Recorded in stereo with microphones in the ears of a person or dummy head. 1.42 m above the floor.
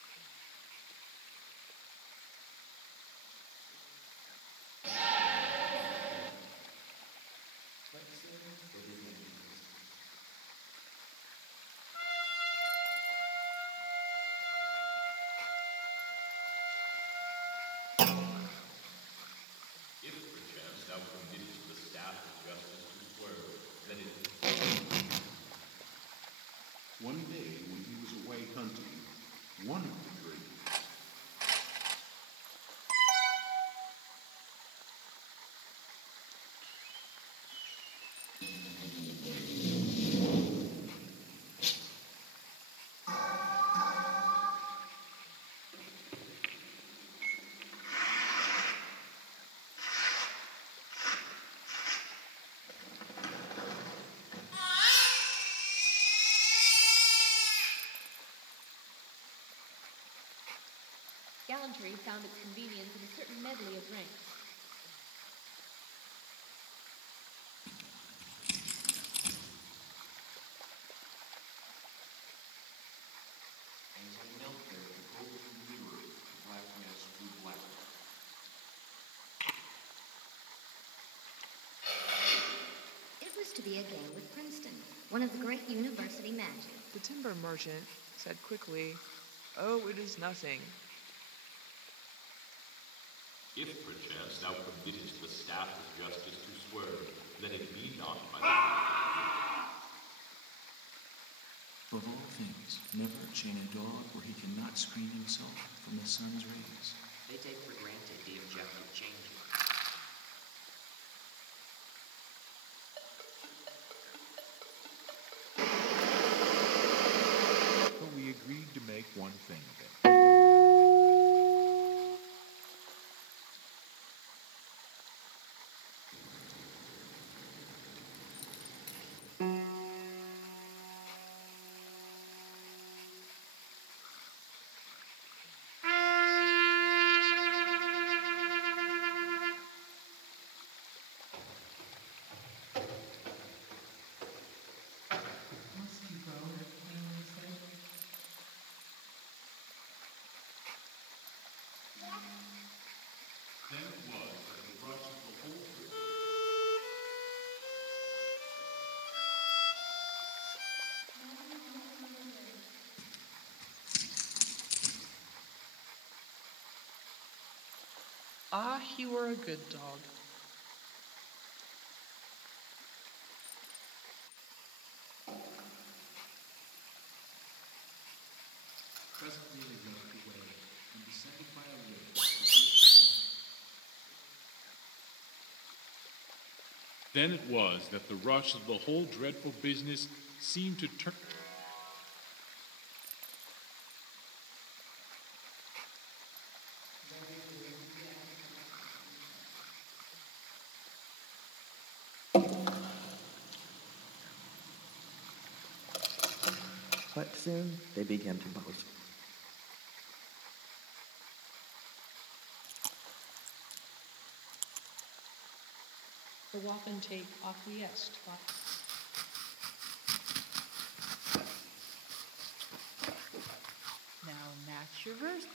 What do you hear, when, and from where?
4.8 s a shout: 10° right (ahead or behind), 2.5 m
7.9 s a man speaking: 75° left (ahead or behind), 5 m
11.9 s a trumpet: 75° left (ahead or behind), 4.5 m
18.0 s a clunk: 75° right (ahead or behind), 1.3 m
20.0 s a man speaking: 75° left (ahead or behind), 5.5 m
24.2 s tape being pulled: 45° right (ahead or behind), 1.3 m
27.0 s a man speaking: 40° right (ahead or behind), 2 m
30.7 s cutlery clinking: 15° right (ahead or behind), 1.0 m
32.9 s an alarm: 35° right (ahead or behind), 0.9 m
36.6 s a squeak: 20° right (ahead or behind), 8.5 m
38.4 s tape being pulled: 35° left (ahead or behind), 2 m
43.1 s an alarm: 75° left (ahead or behind), 9.5 m
45.7 s a microwave: 10° right (ahead or behind), 2.5 m
47.7 s tearing paper: 15° left (ahead or behind), 3 m
54.5 s a baby crying: 65° left (ahead or behind), 6.5 m
61.5 s a woman speaking: 30° right (ahead or behind), 1.1 m
67.7 s tearing paper: 35° left (ahead or behind), 2.5 m
74.0 s a man speaking: 35° right (ahead or behind), 7 m
79.4 s a camera shutter: 45° left (ahead or behind), 1.1 m
81.8 s dishes clattering: 40° left (ahead or behind), 7.5 m
83.2 s a woman speaking: 60° right (ahead or behind), 2.5 m
86.9 s a woman speaking: 75° right (ahead or behind), 0.6 m
93.6 s a man speaking: 35° left (ahead or behind), 4 m
98.4 s a scream: 50° left (ahead or behind), 3 m
101.9 s a man speaking: 85° left, 1.5 m
107.3 s a man speaking: 80° right, 3.5 m
109.5 s crushing: 25° right (ahead or behind), 4 m
113.0 s a ringtone: 35° right (ahead or behind), 3 m
115.6 s boiling: 80° right, 0.9 m
118.0 s a man speaking: 25° right (ahead or behind), 0.5 m
120.0 s a guitar: 55° right (ahead or behind), 0.8 m
126.1 s a crack: 40° left (ahead or behind), 5.5 m
129.4 s a piano: 60° right (ahead or behind), 1.0 m
135.8 s a trumpet: 65° right (ahead or behind), 1.7 m
141.3 s running footsteps: 50° right (ahead or behind), 8.5 m; by 145.6 s 35° right (ahead or behind), 7.5 m
145.7 s a woman speaking: 35° right (ahead or behind), 7 m
151.9 s a child speaking: 55° left (ahead or behind), 1.7 m
153.7 s a man speaking: 20° right (ahead or behind), 9 m
155.9 s a violin: 75° left (ahead or behind), 0.6 m
161.1 s a woman speaking: 55° left (ahead or behind), 5.5 m
163.0 s tearing paper: 80° left, 1.9 m
168.5 s a woman speaking: 5° right (ahead or behind), 1.0 m
175.3 s dripping: 25° right (ahead or behind), 8 m
179.2 s a man speaking: 80° right, 3 m
182.2 s a siren: 10° right (ahead or behind), 4 m; by 183.2 s 5° left (ahead or behind), 4 m
187.1 s a man speaking: 50° left (ahead or behind), 0.7 m
191.2 s a chime: 50° right (ahead or behind), 4 m
197.0 s a man speaking: 50° left (ahead or behind), 6 m
202.3 s dripping: 35° left (ahead or behind), 1.3 m
207.2 s a man speaking: 5° right (ahead or behind), 0.9 m
212.6 s chewing: 20° right (ahead or behind), 0.6 m
216.5 s a woman speaking: 35° left (ahead or behind), 1.2 m
218.5 s chopping: 70° right (ahead or behind), 0.5 m
224.2 s a woman speaking: 35° right (ahead or behind), 0.6 m